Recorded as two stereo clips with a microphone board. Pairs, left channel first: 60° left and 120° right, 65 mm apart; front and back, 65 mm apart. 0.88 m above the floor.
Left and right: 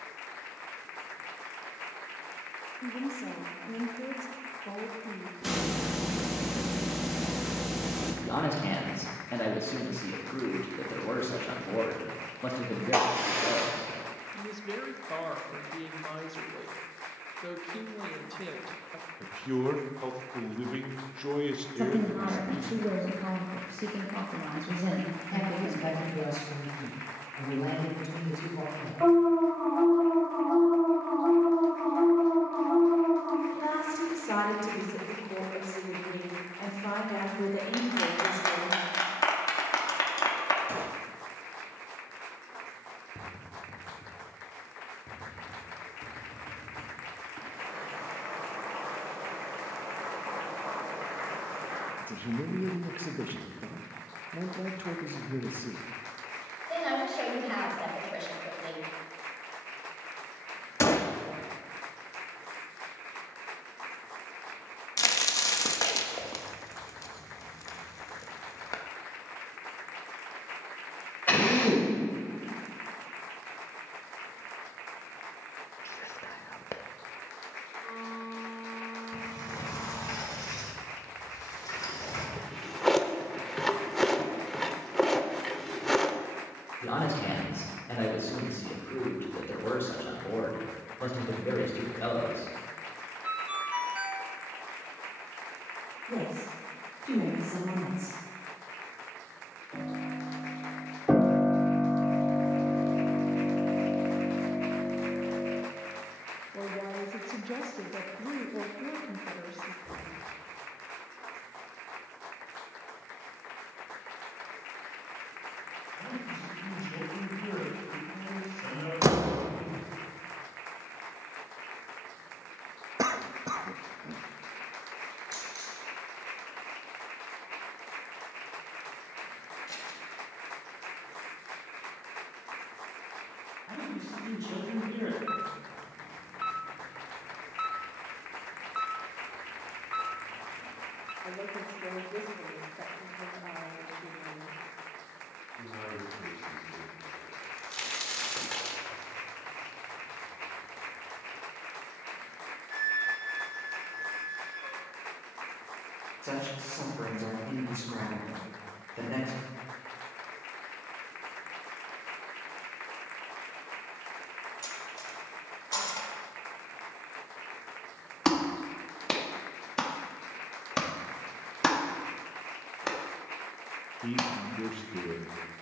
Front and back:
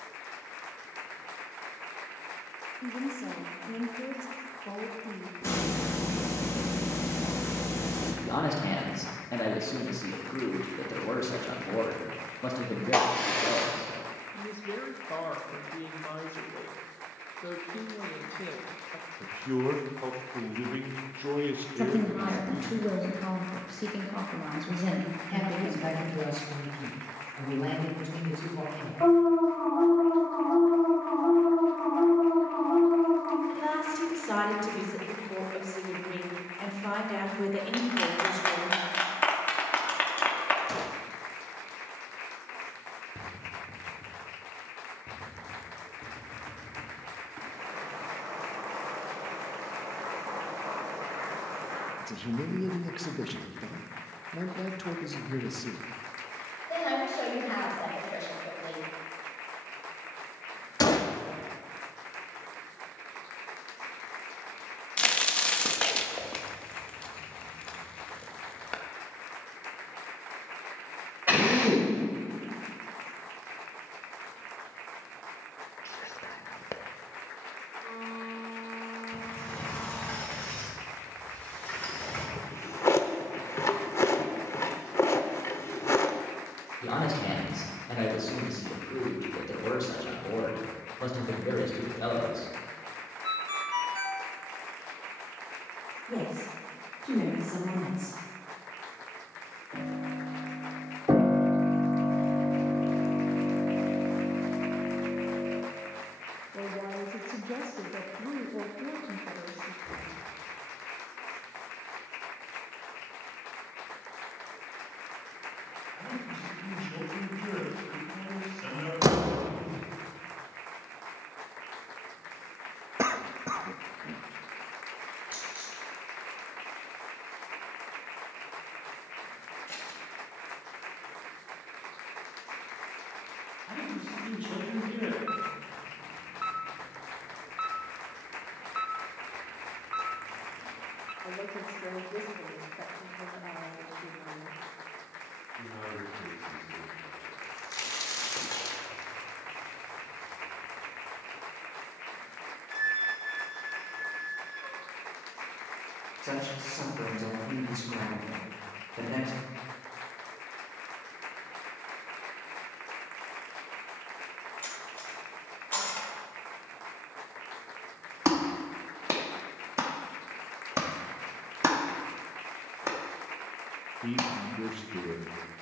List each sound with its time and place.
2.8 s a woman speaking: 35° left, 1.3 m
5.4 s a hiss: 35° right, 1.5 m
8.2 s a man speaking: 15° left, 1.8 m
12.9 s a crack: 70° right, 3.5 m
14.3 s a woman speaking: 30° right, 1.1 m
19.2 s a man speaking: 175° right, 0.9 m
21.8 s a woman speaking: 100° right, 1.1 m
25.3 s a man speaking: 55° left, 3 m
29.0 s an alarm: 45° right, 4 m
33.5 s a woman speaking: 85° left, 2.5 m
37.7 s a clap: 60° left, 1.6 m
40.7 s a gunshot: 90° right, 0.7 m
43.1 s tapping: 60° left, 1.5 m
47.5 s boiling: straight behind, 5 m
52.0 s a man speaking: 90° right, 0.9 m
56.7 s a woman speaking: 45° right, 4 m
60.8 s a gunshot: 15° left, 0.7 m
65.0 s a crack: 70° left, 0.8 m
71.3 s a drill: 120° left, 3 m
75.8 s whispering: 25° left, 0.5 m
77.8 s a violin: 170° left, 5 m
79.1 s a sliding door: 60° left, 2.5 m
82.4 s a drawer: 25° right, 0.7 m
86.8 s a man speaking: 10° left, 2.5 m
93.2 s a ringtone: 170° left, 1.2 m
96.1 s a woman speaking: 90° right, 2.5 m
99.7 s a piano: 170° left, 4 m
101.1 s a piano: 160° left, 1.7 m
106.5 s a woman speaking: 140° left, 1.0 m
109.8 s knocking: 130° right, 3.5 m
116.0 s a man speaking: 80° left, 4 m
119.0 s a door slam: 155° right, 0.6 m
123.0 s a cough: 135° right, 0.6 m
125.3 s a dropped coin: 115° right, 3.5 m
129.7 s scissors: 45° left, 2 m
133.7 s a man speaking: 110° right, 5 m
135.3 s a camera shutter: 160° right, 0.5 m
141.2 s a woman speaking: 55° right, 1.5 m
145.6 s a man speaking: 25° right, 3 m
147.4 s a crack: 20° right, 1.7 m
152.7 s a flute: 105° right, 5.5 m
156.2 s a man speaking: 165° right, 3.5 m
164.6 s cutlery clinking: 60° left, 1.9 m
168.2 s a clap: 140° left, 1.2 m
174.0 s a man speaking: 115° left, 0.9 m